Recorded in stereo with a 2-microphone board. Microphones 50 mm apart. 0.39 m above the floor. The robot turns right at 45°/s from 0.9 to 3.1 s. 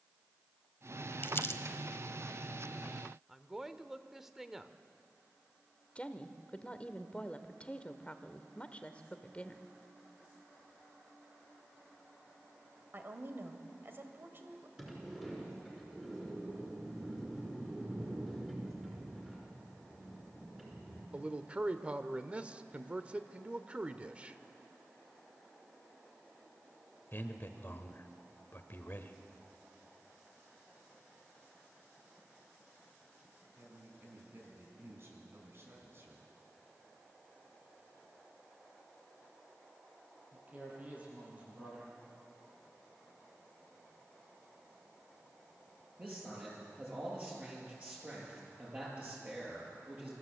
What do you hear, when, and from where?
1.2 s crumpling: 45° left (ahead or behind), 0.9 m; by 1.6 s 55° left (ahead or behind), 0.9 m
3.3 s a woman speaking: 5° right (ahead or behind), 0.9 m
6.0 s a woman speaking: 25° left (ahead or behind), 1.0 m
12.9 s a woman speaking: 40° right (ahead or behind), 1.8 m
14.8 s a sliding door: 5° right (ahead or behind), 5 m
21.1 s a man speaking: 25° right (ahead or behind), 0.8 m
27.1 s a man speaking: 40° left (ahead or behind), 1.4 m
33.6 s a man speaking: 50° right (ahead or behind), 4.5 m
40.3 s a man speaking: 30° right (ahead or behind), 8 m
46.0 s a man speaking: 25° right (ahead or behind), 7.5 m